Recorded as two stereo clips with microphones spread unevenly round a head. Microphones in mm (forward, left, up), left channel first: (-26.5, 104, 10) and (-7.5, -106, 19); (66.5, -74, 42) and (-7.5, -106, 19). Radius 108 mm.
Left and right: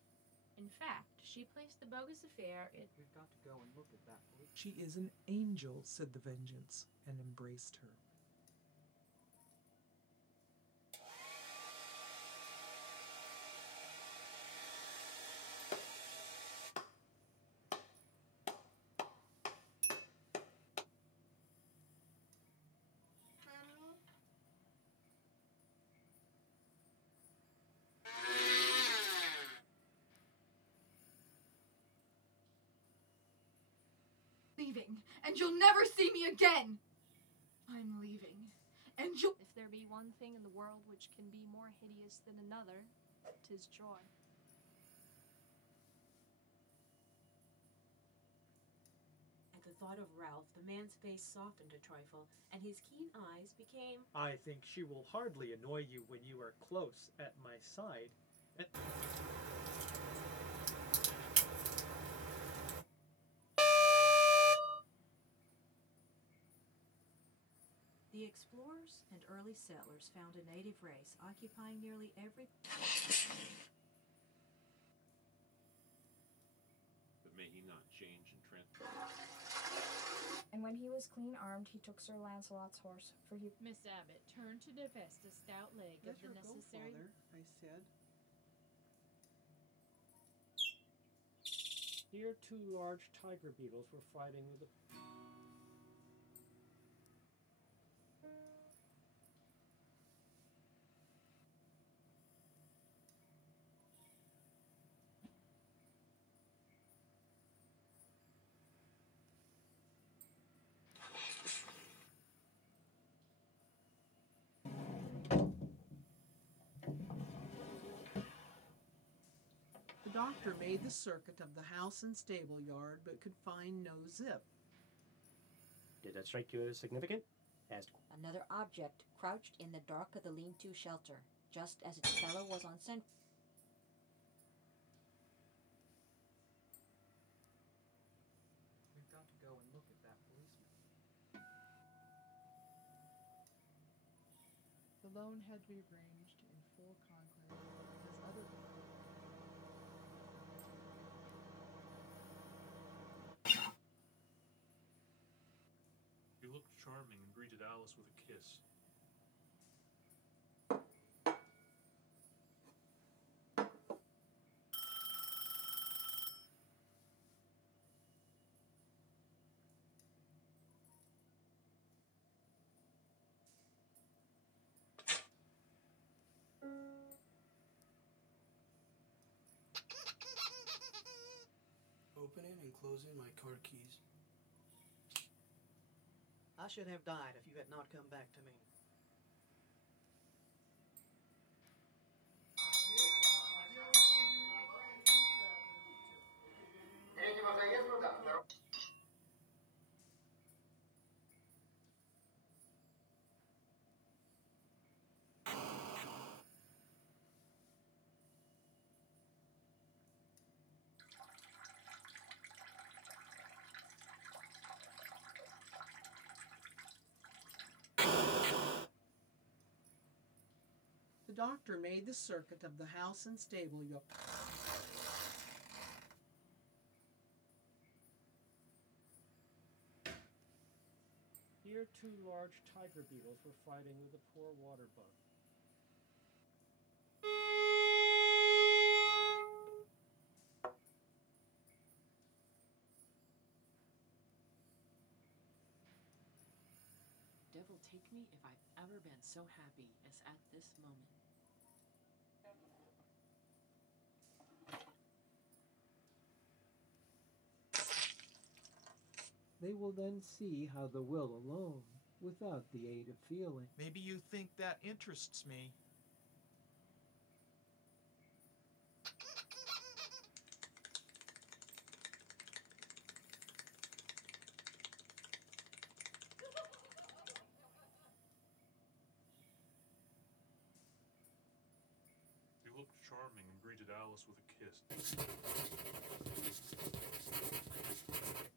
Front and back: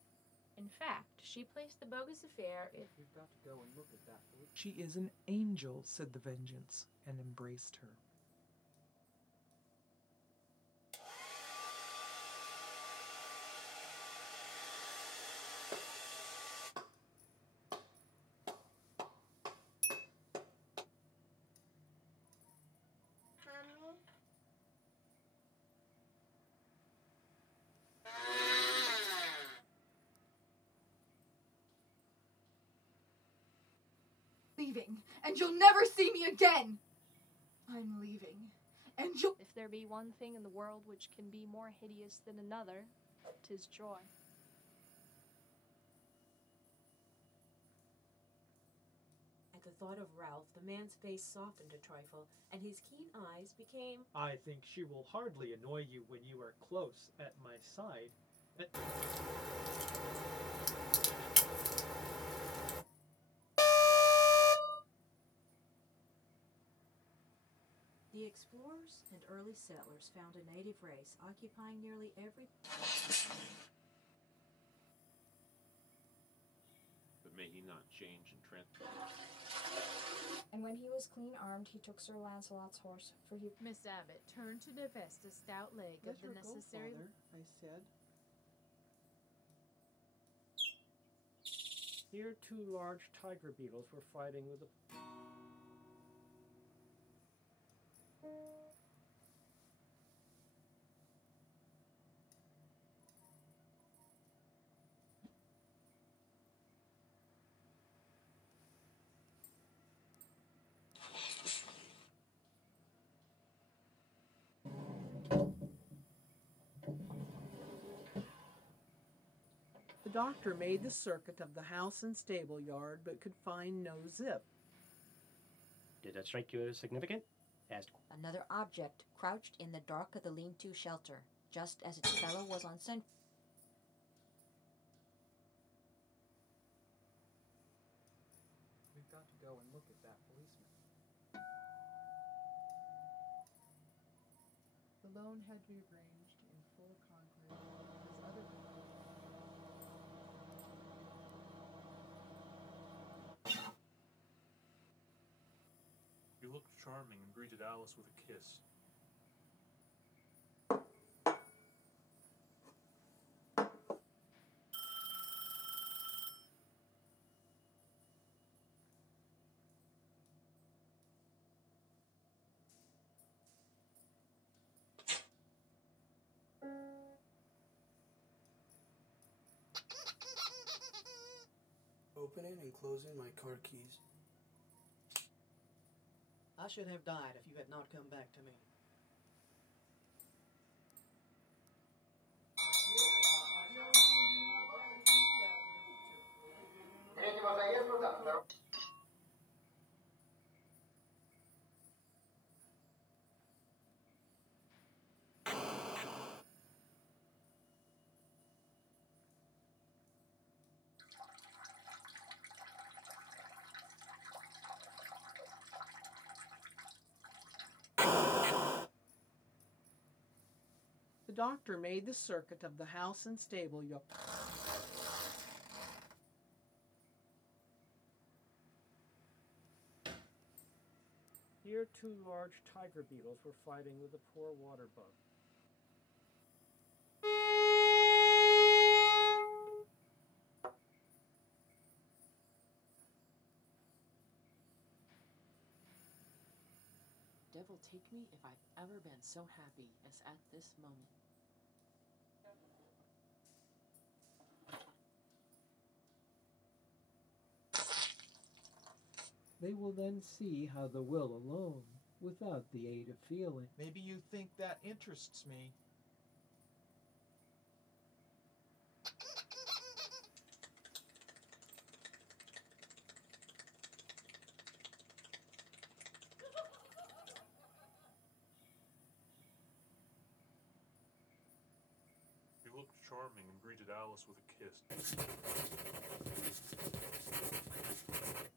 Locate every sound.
0.6 s a woman speaking: 100° right, 1.4 m; by 2.9 s 25° right, 1.4 m
3.0 s a man speaking: 175° right, 1.0 m
4.6 s a woman speaking: 95° right, 0.8 m
10.9 s a hair dryer: 35° right, 0.9 m
15.7 s a clap: 155° left, 0.5 m
19.8 s a bell: 10° right, 1.0 m
23.4 s a child speaking: 85° right, 1.1 m
28.1 s a blender: 60° left, 0.8 m
34.6 s a shout: 115° right, 1.6 m
39.4 s a woman speaking: 85° right, 0.6 m
43.2 s a whoosh: 135° right, 0.5 m
49.5 s a woman speaking: 115° right, 1.4 m
54.1 s a woman speaking: 170° left, 1.0 m
58.7 s a crack: 55° right, 1.1 m
63.6 s an alarm: straight ahead, 0.8 m
68.1 s a woman speaking: straight behind, 1.2 m
72.6 s a sneeze: 80° left, 0.8 m
77.2 s a man speaking: 105° right, 0.9 m
78.7 s a toilet flushing: 160° right, 0.6 m
80.5 s a woman speaking: 15° left, 1.1 m
83.6 s a woman speaking: 35° right, 0.6 m
86.0 s a woman speaking: 130° right, 0.9 m
90.6 s a bird: 175° right, 1.0 m
92.1 s a man speaking: 130° right, 0.8 m
94.9 s a guitar: 50° right, 1.0 m
98.2 s a piano: 115° right, 1.6 m
105.2 s a whoosh: 175° right, 1.2 m
111.0 s a sneeze: 10° left, 0.7 m
114.7 s a sliding door: 155° left, 0.5 m
120.0 s a woman speaking: 100° right, 0.7 m
126.0 s a man speaking: 150° right, 0.6 m
128.1 s a woman speaking: 20° right, 0.7 m
132.0 s breaking glass: 15° left, 1.1 m
138.9 s a man speaking: 105° right, 1.4 m
141.3 s a guitar: 25° right, 0.9 m
145.0 s a woman speaking: 155° left, 0.6 m
147.5 s a microwave: 160° right, 0.7 m
153.4 s a guitar: 145° left, 0.5 m
156.4 s a man speaking: 105° right, 1.4 m
160.7 s dishes clattering: 35° right, 0.7 m
164.7 s a phone ringing: 175° right, 0.8 m
175.0 s tearing paper: straight behind, 0.7 m
176.6 s a piano: 110° right, 1.5 m
179.7 s a squeak: 125° right, 0.7 m
182.2 s keys jangling: 100° right, 0.6 m
186.6 s a man speaking: 5° left, 0.9 m
192.6 s a bell: 95° right, 1.4 m
198.5 s cutlery clinking: 90° right, 0.9 m
205.5 s an explosion: 75° right, 0.6 m
211.0 s a running tap: 115° right, 0.9 m
218.0 s an explosion: 90° right, 0.9 m
221.3 s a woman speaking: 60° right, 1.0 m
224.1 s a zipper: 130° right, 1.1 m
230.1 s a thud: 130° right, 0.7 m
231.6 s a man speaking: 50° right, 0.8 m
237.2 s a violin: 35° right, 0.7 m
240.6 s a thud: 175° left, 0.7 m
247.5 s a woman speaking: 120° right, 1.1 m
252.4 s a drawer: 170° right, 1.1 m
257.7 s a splash: 140° right, 0.6 m
259.6 s a man speaking: 10° left, 0.6 m
263.8 s a man speaking: 75° left, 0.6 m
269.0 s a squeak: 110° right, 1.6 m
270.4 s a finger snap: 75° left, 0.6 m
276.4 s laughter: 50° left, 1.0 m
282.6 s a man speaking: 115° right, 1.4 m
284.9 s writing: 90° right, 0.5 m